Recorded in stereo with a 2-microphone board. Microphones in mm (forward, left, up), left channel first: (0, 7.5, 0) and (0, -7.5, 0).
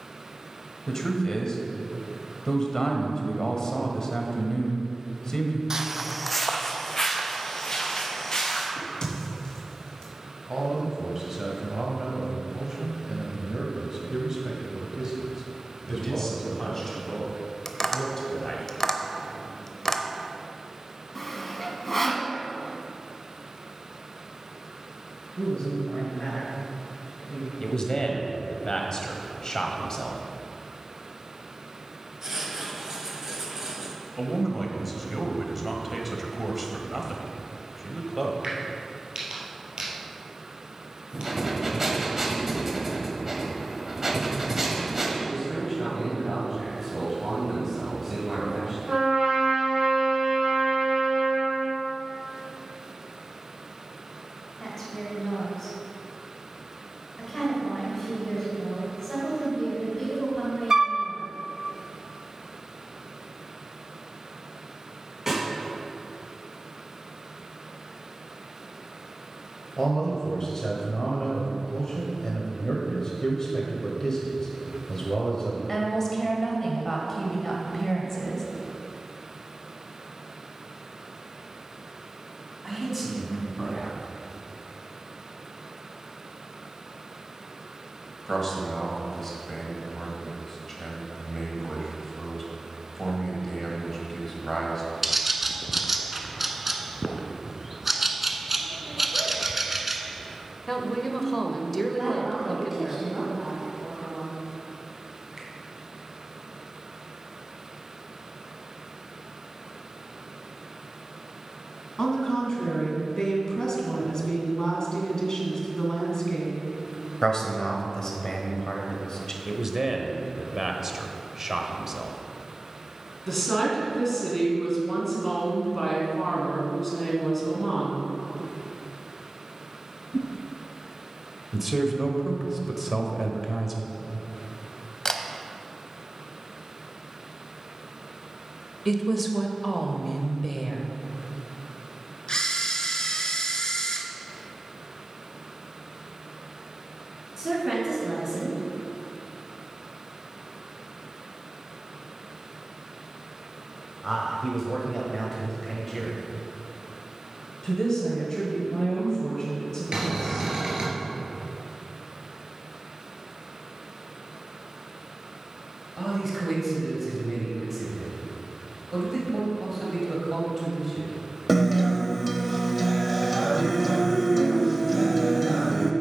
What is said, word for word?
The truth is, those diamonds we all saw this afternoon seem all other forces have phenomenal motion and inertness irrespective of distance. The distance punched to both work to the light. Who was in my back? It was then that Baxter shot himself. A woman like Missus Gilroy does not take such a course for nothing. She's a clever. That's very nice. A cat of mine a few years ago settled in here in a beautiful one-way door. All other forces have phenomena of repulsion and of inertness irrespective of distance, as well as of... Animals care nothing about keeping up appearances. I hate seeing them burn out. Crossing out this abandoned apartment is a channel that made glacier flows, forming a dam which gives rise to Count William of Holland dearly loved Pumpkinhead. On the contrary, they impressed one as being lasting additions to the landscape. Crossing off this abandoned part of it, it was then that Baxter shot himself. The site of this city was once owned by a farmer whose name was Oman. It serves no purpose but self-advertising. It was what all men bear. Sir Francis Levison. Ah, he was working up now to his panegyric. To this I attribute my own fortunate success. All these coincidences may be accidental, or did they point possibly to a common tradition?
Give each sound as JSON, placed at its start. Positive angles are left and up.
{"t": 0.9, "sound": "a man speaking", "side_deg": 40, "distance_m": 1.3}
{"t": 5.7, "sound": "footsteps", "side_deg": -50, "distance_m": 0.7}
{"t": 8.8, "sound": "a crack", "side_deg": 50, "distance_m": 3.5}
{"t": 10.5, "sound": "a man speaking", "side_deg": -35, "distance_m": 1.4}
{"t": 15.9, "sound": "a man speaking", "side_deg": 30, "distance_m": 2.0}
{"t": 17.6, "sound": "tapping", "side_deg": 30, "distance_m": 0.7}
{"t": 21.1, "sound": "sawing", "side_deg": 10, "distance_m": 1.0}
{"t": 25.4, "sound": "a man speaking", "side_deg": 70, "distance_m": 3.5}
{"t": 27.6, "sound": "a man speaking", "side_deg": 50, "distance_m": 1.3}
{"t": 32.2, "sound": "writing", "side_deg": -35, "distance_m": 1.9}
{"t": 34.2, "sound": "a man speaking", "side_deg": -5, "distance_m": 1.3}
{"t": 38.4, "sound": "a crack", "side_deg": -55, "distance_m": 2.5}
{"t": 41.1, "sound": "breathing", "side_deg": -25, "distance_m": 1.7}
{"t": 45.2, "sound": "a man speaking", "side_deg": -5, "distance_m": 2.5}
{"t": 48.9, "sound": "a trumpet", "side_deg": -60, "distance_m": 3.5}
{"t": 54.6, "sound": "a woman speaking", "side_deg": 20, "distance_m": 2.5}
{"t": 60.7, "sound": "a flute", "side_deg": -45, "distance_m": 1.2}
{"t": 65.3, "sound": "a snare drum", "side_deg": -30, "distance_m": 3.5}
{"t": 69.8, "sound": "a man speaking", "side_deg": 30, "distance_m": 1.3}
{"t": 75.7, "sound": "a woman speaking", "side_deg": 20, "distance_m": 1.7}
{"t": 82.6, "sound": "a man speaking", "side_deg": -5, "distance_m": 3.0}
{"t": 88.3, "sound": "a man speaking", "side_deg": 20, "distance_m": 2.0}
{"t": 95.0, "sound": "a bird", "side_deg": -15, "distance_m": 0.9}
{"t": 100.7, "sound": "a woman speaking", "side_deg": 15, "distance_m": 0.8}
{"t": 102.0, "sound": "a woman speaking", "side_deg": -30, "distance_m": 1.7}
{"t": 105.4, "sound": "a finger snap", "side_deg": -40, "distance_m": 2.0}
{"t": 112.0, "sound": "a woman speaking", "side_deg": 40, "distance_m": 2.0}
{"t": 117.2, "sound": "a man speaking", "side_deg": 40, "distance_m": 1.4}
{"t": 119.5, "sound": "a man speaking", "side_deg": -25, "distance_m": 1.0}
{"t": 123.3, "sound": "a woman speaking", "side_deg": 5, "distance_m": 3.0}
{"t": 130.1, "sound": "a whoosh", "side_deg": 85, "distance_m": 1.0}
{"t": 131.5, "sound": "a man speaking", "side_deg": -15, "distance_m": 1.1}
{"t": 135.1, "sound": "a camera shutter", "side_deg": 35, "distance_m": 0.7}
{"t": 138.8, "sound": "a woman speaking", "side_deg": 0, "distance_m": 0.8}
{"t": 142.3, "sound": "a camera shutter", "side_deg": 60, "distance_m": 0.8}
{"t": 147.4, "sound": "a woman speaking", "side_deg": -35, "distance_m": 3.5}
{"t": 154.0, "sound": "a man speaking", "side_deg": 10, "distance_m": 1.1}
{"t": 157.6, "sound": "a woman speaking", "side_deg": 35, "distance_m": 1.6}
{"t": 159.9, "sound": "a cupboard door", "side_deg": -70, "distance_m": 2.5}
{"t": 166.0, "sound": "a man speaking", "side_deg": -10, "distance_m": 1.7}
{"t": 171.5, "sound": "a guitar", "side_deg": -5, "distance_m": 0.8}